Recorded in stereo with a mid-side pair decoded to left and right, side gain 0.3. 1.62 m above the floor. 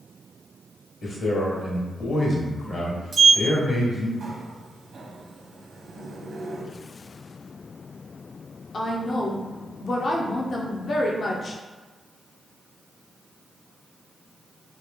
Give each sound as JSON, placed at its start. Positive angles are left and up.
{"t": 1.0, "sound": "a man speaking", "azimuth_deg": 70, "distance_m": 1.4}
{"t": 3.1, "sound": "a sliding door", "azimuth_deg": -60, "distance_m": 0.8}
{"t": 8.7, "sound": "a woman speaking", "azimuth_deg": 65, "distance_m": 0.7}